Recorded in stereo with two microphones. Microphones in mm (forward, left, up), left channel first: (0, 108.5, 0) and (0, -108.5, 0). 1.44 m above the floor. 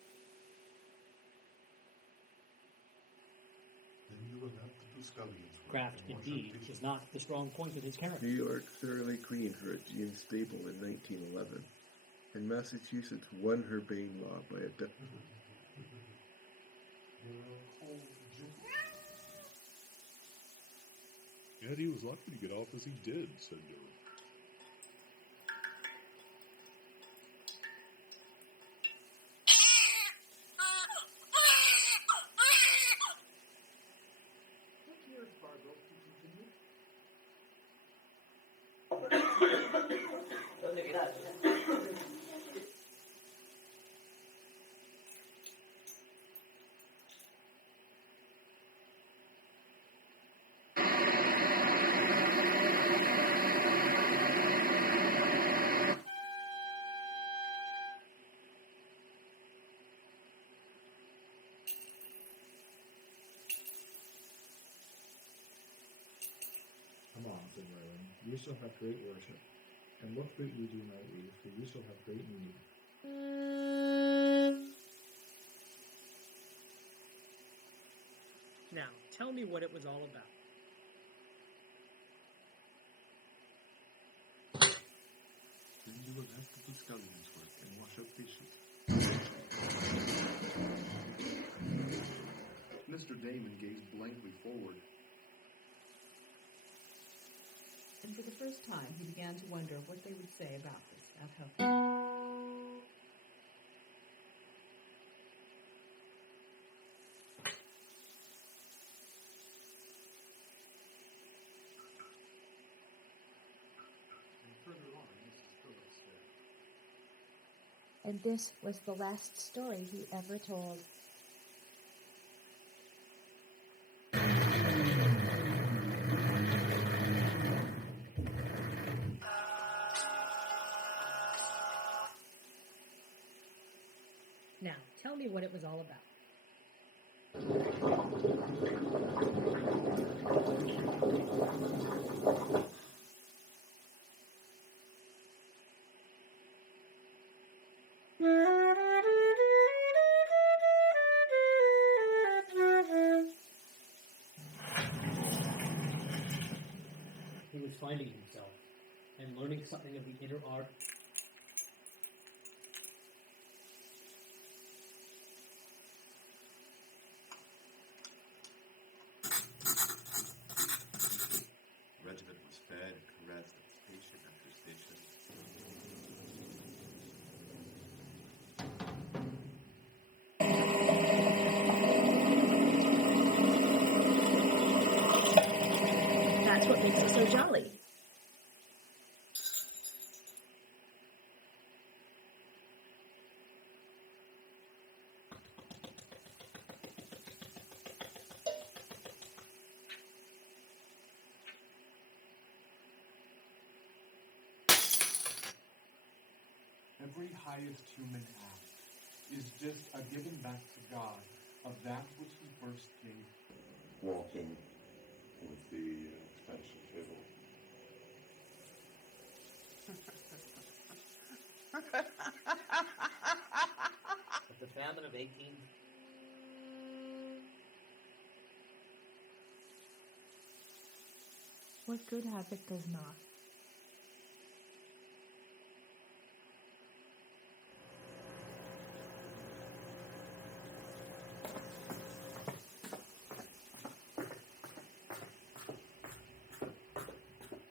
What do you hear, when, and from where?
4.1 s a man speaking: 20° right (ahead or behind), 4.5 m
5.7 s a man speaking: 35° right (ahead or behind), 1.1 m
8.2 s a man speaking: 70° left (ahead or behind), 0.8 m
15.0 s laughter: 35° right (ahead or behind), 6.5 m
17.2 s a man speaking: 25° right (ahead or behind), 4 m
18.6 s a cat meowing: 40° right (ahead or behind), 1.0 m
21.6 s a man speaking: 45° left (ahead or behind), 0.5 m
24.1 s dripping: 20° right (ahead or behind), 1.6 m
29.5 s a baby crying: 20° left (ahead or behind), 0.8 m
34.9 s a man speaking: 20° right (ahead or behind), 8.5 m
38.9 s a cough: 30° left (ahead or behind), 1.4 m
45.1 s keys jangling: 30° right (ahead or behind), 3.5 m
50.8 s boiling: 40° right (ahead or behind), 0.8 m
56.0 s a trumpet: 30° right (ahead or behind), 5 m
61.7 s a clink: 45° right (ahead or behind), 3 m
67.1 s a man speaking: 65° left (ahead or behind), 3 m
73.0 s a violin: 20° left (ahead or behind), 0.9 m
78.7 s a woman speaking: 65° right (ahead or behind), 0.5 m
84.5 s dripping: 20° right (ahead or behind), 0.6 m
85.8 s a man speaking: 75° left (ahead or behind), 1.0 m
88.9 s crushing: 45° right (ahead or behind), 5.5 m
92.9 s a man speaking: 40° left (ahead or behind), 2 m
98.0 s a woman speaking: 40° left (ahead or behind), 1.1 m
101.6 s a guitar: 25° right (ahead or behind), 8 m
107.4 s dripping: 5° left (ahead or behind), 1.1 m
111.8 s knocking: 45° right (ahead or behind), 5.5 m
114.4 s a man speaking: 5° right (ahead or behind), 5.5 m
118.0 s a woman speaking: 20° right (ahead or behind), 0.8 m
124.1 s a drill: 50° right (ahead or behind), 3 m
129.2 s singing: 35° left (ahead or behind), 3.5 m
134.6 s a woman speaking: 45° right (ahead or behind), 0.6 m
137.3 s boiling: 25° right (ahead or behind), 5 m
142.7 s whispering: 70° right (ahead or behind), 0.8 m
148.2 s a flute: 55° right (ahead or behind), 0.6 m
154.4 s a sliding door: 10° left (ahead or behind), 5.5 m
157.5 s a man speaking: 35° left (ahead or behind), 2 m
160.8 s keys jangling: 10° right (ahead or behind), 0.7 m
167.3 s keys jangling: 15° left (ahead or behind), 1.9 m
169.2 s writing: 65° left (ahead or behind), 1.2 m
172.0 s a man speaking: 70° left (ahead or behind), 2.5 m
175.3 s a sliding door: 5° left (ahead or behind), 0.8 m
180.4 s a drill: 35° right (ahead or behind), 1.7 m
186.4 s a woman speaking: 60° right (ahead or behind), 0.8 m
189.3 s a bell: 60° left (ahead or behind), 1.3 m
195.3 s a clap: 5° right (ahead or behind), 6.5 m
198.5 s a cowbell: 20° right (ahead or behind), 0.7 m
199.9 s a whoosh: 45° left (ahead or behind), 1.0 m
204.7 s breaking glass: centre (ahead or behind), 0.5 m
207.0 s a man speaking: 5° right (ahead or behind), 7 m
213.5 s footsteps: 5° right (ahead or behind), 3 m; by 220.7 s centre (ahead or behind), 7.5 m
219.9 s laughter: 5° right (ahead or behind), 0.9 m
224.5 s a man speaking: 30° right (ahead or behind), 1.8 m
225.8 s a violin: 5° right (ahead or behind), 6.5 m
231.9 s a woman speaking: 5° right (ahead or behind), 0.6 m
237.7 s a rattle: 5° left (ahead or behind), 6 m
241.4 s footsteps: 25° left (ahead or behind), 2 m; by 247.6 s 30° right (ahead or behind), 6 m